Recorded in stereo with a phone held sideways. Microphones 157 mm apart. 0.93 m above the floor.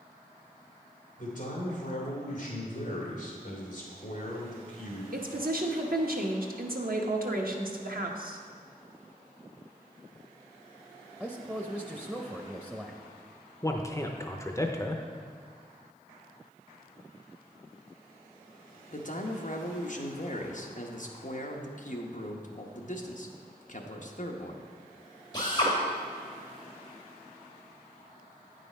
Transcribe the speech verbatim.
The time of revolution varies, and the square of the cube. Its position had been changed in some late alterations to the house. I suppose Mister Snowford will select. One can't contradict her. The time of revolution varies as the square of the cube proved all the distance. Kepler's third law.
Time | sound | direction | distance
1.2 | a man speaking | 55° left (ahead or behind) | 2 m
5.1 | a woman speaking | 65° right (ahead or behind) | 0.9 m
11.2 | a man speaking | 5° right (ahead or behind) | 0.6 m
13.6 | a man speaking | 20° left (ahead or behind) | 0.6 m
18.9 | a man speaking | 55° left (ahead or behind) | 0.9 m
25.3 | a drill | 30° left (ahead or behind) | 2 m